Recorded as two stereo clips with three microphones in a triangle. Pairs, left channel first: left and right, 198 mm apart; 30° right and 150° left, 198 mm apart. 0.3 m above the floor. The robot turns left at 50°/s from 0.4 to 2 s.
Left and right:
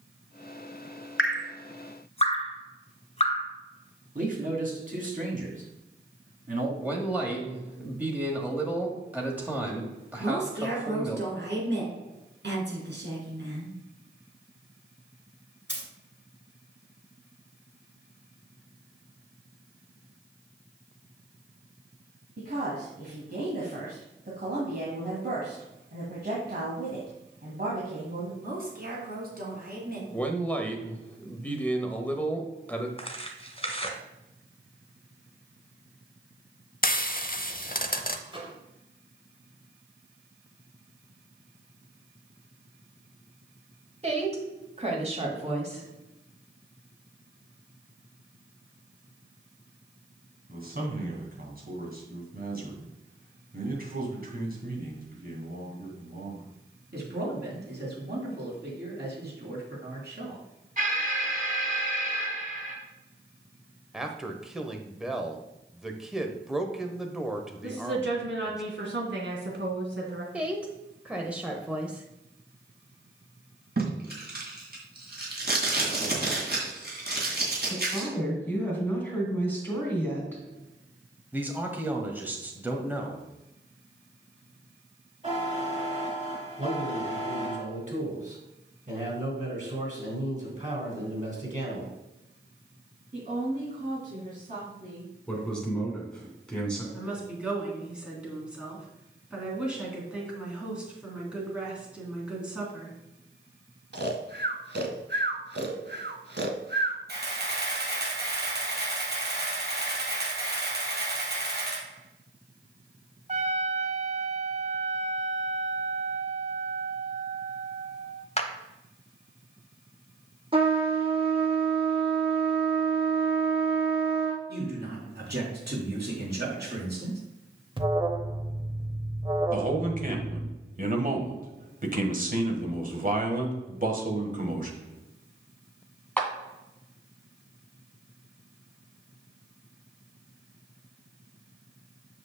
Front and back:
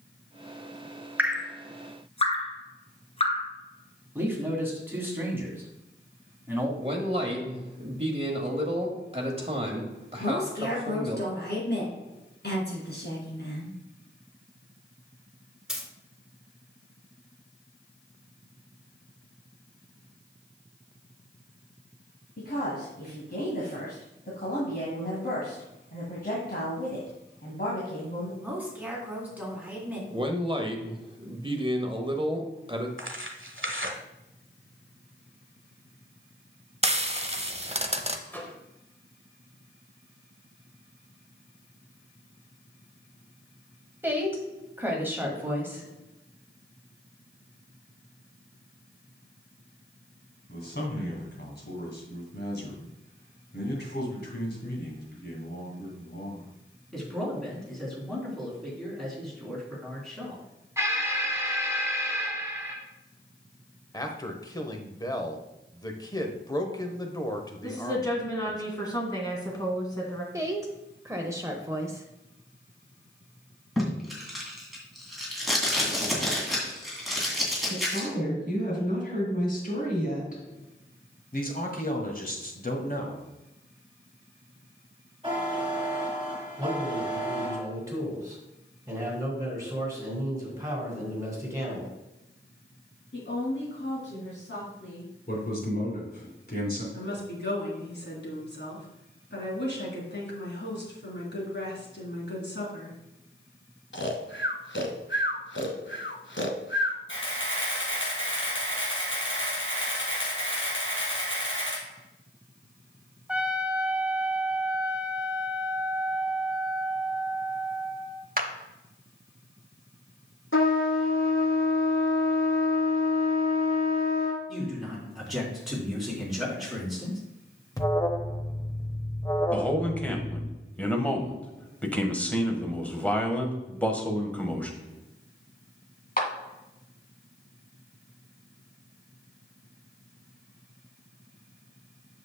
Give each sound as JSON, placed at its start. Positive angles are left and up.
{"t": 1.2, "sound": "dripping", "azimuth_deg": 70, "distance_m": 0.9}
{"t": 4.2, "sound": "a man speaking", "azimuth_deg": -130, "distance_m": 2.5}
{"t": 6.8, "sound": "a man speaking", "azimuth_deg": -165, "distance_m": 1.3}
{"t": 10.2, "sound": "a woman speaking", "azimuth_deg": -65, "distance_m": 3.0}
{"t": 15.7, "sound": "a dropped coin", "azimuth_deg": 65, "distance_m": 1.9}
{"t": 22.4, "sound": "a woman speaking", "azimuth_deg": -60, "distance_m": 1.8}
{"t": 28.4, "sound": "a woman speaking", "azimuth_deg": -130, "distance_m": 2.5}
{"t": 30.1, "sound": "a man speaking", "azimuth_deg": 160, "distance_m": 1.0}
{"t": 33.0, "sound": "tearing paper", "azimuth_deg": 150, "distance_m": 1.1}
{"t": 36.8, "sound": "frying", "azimuth_deg": 105, "distance_m": 0.6}
{"t": 38.3, "sound": "a microwave", "azimuth_deg": -100, "distance_m": 1.1}
{"t": 44.0, "sound": "a woman speaking", "azimuth_deg": -135, "distance_m": 1.9}
{"t": 50.5, "sound": "a man speaking", "azimuth_deg": -55, "distance_m": 2.5}
{"t": 56.9, "sound": "a man speaking", "azimuth_deg": -120, "distance_m": 3.5}
{"t": 60.8, "sound": "an alarm", "azimuth_deg": -135, "distance_m": 1.5}
{"t": 63.9, "sound": "a man speaking", "azimuth_deg": -5, "distance_m": 0.9}
{"t": 67.6, "sound": "a woman speaking", "azimuth_deg": -100, "distance_m": 2.5}
{"t": 70.3, "sound": "a woman speaking", "azimuth_deg": -165, "distance_m": 0.9}
{"t": 73.8, "sound": "tape being pulled", "azimuth_deg": -120, "distance_m": 2.5}
{"t": 77.7, "sound": "a woman speaking", "azimuth_deg": 10, "distance_m": 3.0}
{"t": 81.3, "sound": "a man speaking", "azimuth_deg": -10, "distance_m": 1.6}
{"t": 85.2, "sound": "a buzzer", "azimuth_deg": -145, "distance_m": 3.5}
{"t": 86.6, "sound": "a man speaking", "azimuth_deg": -135, "distance_m": 3.0}
{"t": 93.1, "sound": "a woman speaking", "azimuth_deg": -45, "distance_m": 3.5}
{"t": 95.3, "sound": "a man speaking", "azimuth_deg": 5, "distance_m": 3.0}
{"t": 96.9, "sound": "a woman speaking", "azimuth_deg": -5, "distance_m": 3.0}
{"t": 103.9, "sound": "snoring", "azimuth_deg": -55, "distance_m": 1.0}
{"t": 107.1, "sound": "a camera shutter", "azimuth_deg": -50, "distance_m": 2.5}
{"t": 113.3, "sound": "a trumpet", "azimuth_deg": -125, "distance_m": 0.9}
{"t": 118.4, "sound": "a clap", "azimuth_deg": 135, "distance_m": 0.9}
{"t": 120.5, "sound": "a trumpet", "azimuth_deg": -25, "distance_m": 2.5}
{"t": 124.5, "sound": "a man speaking", "azimuth_deg": -120, "distance_m": 3.5}
{"t": 127.8, "sound": "an alarm", "azimuth_deg": -75, "distance_m": 0.8}
{"t": 129.5, "sound": "a man speaking", "azimuth_deg": -110, "distance_m": 1.3}
{"t": 136.2, "sound": "a clap", "azimuth_deg": 10, "distance_m": 1.9}